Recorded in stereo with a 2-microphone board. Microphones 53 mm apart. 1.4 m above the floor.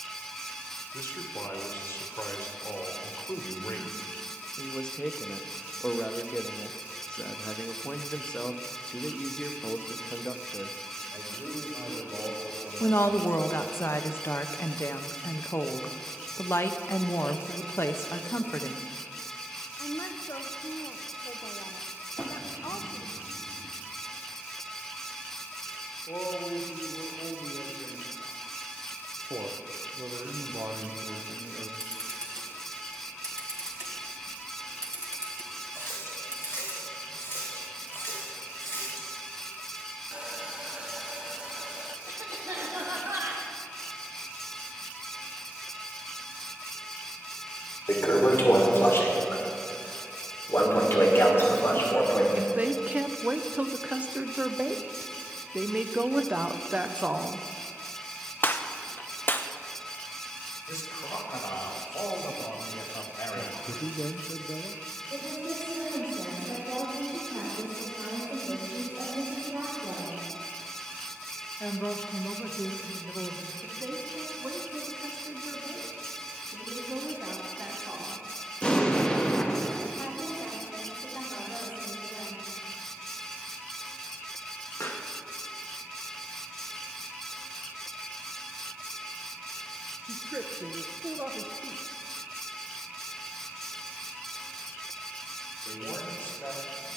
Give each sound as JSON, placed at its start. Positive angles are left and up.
{"t": 0.9, "sound": "a man speaking", "side_deg": 55, "distance_m": 1.3}
{"t": 4.6, "sound": "a man speaking", "side_deg": 15, "distance_m": 0.7}
{"t": 11.1, "sound": "a man speaking", "side_deg": -65, "distance_m": 3.5}
{"t": 12.8, "sound": "a woman speaking", "side_deg": 50, "distance_m": 0.6}
{"t": 19.8, "sound": "a woman speaking", "side_deg": 75, "distance_m": 0.8}
{"t": 22.2, "sound": "a drawer", "side_deg": -50, "distance_m": 1.6}
{"t": 26.1, "sound": "a man speaking", "side_deg": 75, "distance_m": 1.6}
{"t": 29.3, "sound": "a man speaking", "side_deg": -75, "distance_m": 0.8}
{"t": 31.8, "sound": "a camera shutter", "side_deg": -80, "distance_m": 4.0}
{"t": 35.7, "sound": "a running tap", "side_deg": 50, "distance_m": 4.0}
{"t": 40.1, "sound": "sawing", "side_deg": -20, "distance_m": 0.9}
{"t": 42.1, "sound": "a cough", "side_deg": -80, "distance_m": 2.5}
{"t": 47.9, "sound": "a toilet flushing", "side_deg": 55, "distance_m": 2.5}
{"t": 52.4, "sound": "a woman speaking", "side_deg": -30, "distance_m": 0.7}
{"t": 58.4, "sound": "a gunshot", "side_deg": 40, "distance_m": 0.6}
{"t": 60.7, "sound": "a man speaking", "side_deg": 75, "distance_m": 1.8}
{"t": 63.4, "sound": "a man speaking", "side_deg": 60, "distance_m": 0.6}
{"t": 65.1, "sound": "a woman speaking", "side_deg": -55, "distance_m": 4.5}
{"t": 71.6, "sound": "a woman speaking", "side_deg": 25, "distance_m": 0.9}
{"t": 73.6, "sound": "a woman speaking", "side_deg": -45, "distance_m": 2.5}
{"t": 78.6, "sound": "an explosion", "side_deg": 20, "distance_m": 1.3}
{"t": 80.0, "sound": "a woman speaking", "side_deg": 30, "distance_m": 4.0}
{"t": 84.8, "sound": "a pop", "side_deg": 55, "distance_m": 1.0}
{"t": 90.1, "sound": "a woman speaking", "side_deg": -35, "distance_m": 0.6}
{"t": 95.7, "sound": "a man speaking", "side_deg": 40, "distance_m": 4.0}